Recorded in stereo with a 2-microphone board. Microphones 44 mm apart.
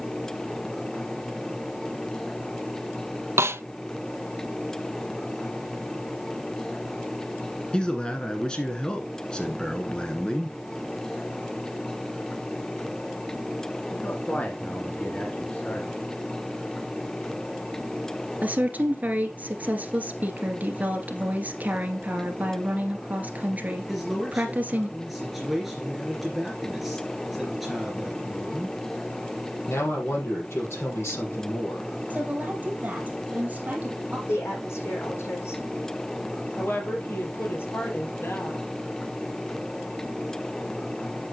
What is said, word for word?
"He's a lad I wish you to help," said Beryl blandly. "You're quiet now, if you'd actually start." A certain very successful speaker developed voice-carrying power by running across country, His Lordship practicing the situation and a tobacconist, said the childlike woman. "Now I wonder if you'll tell me something more." So the lad did that, in spite of all the atmosphere alters. However, he had put his heart into that.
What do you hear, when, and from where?
3.4 s a snare drum: 80° right, 0.6 m
7.7 s a man speaking: 20° left (ahead or behind), 1.2 m
13.9 s a man speaking: 30° left (ahead or behind), 1.8 m
18.4 s a woman speaking: 35° right (ahead or behind), 2 m
23.9 s a man speaking: 5° right (ahead or behind), 2.5 m
29.7 s a man speaking: 70° left (ahead or behind), 5 m
32.1 s a woman speaking: 40° right (ahead or behind), 3 m
34.3 s a woman speaking: 80° left, 5 m
36.6 s a woman speaking: 55° left (ahead or behind), 2.5 m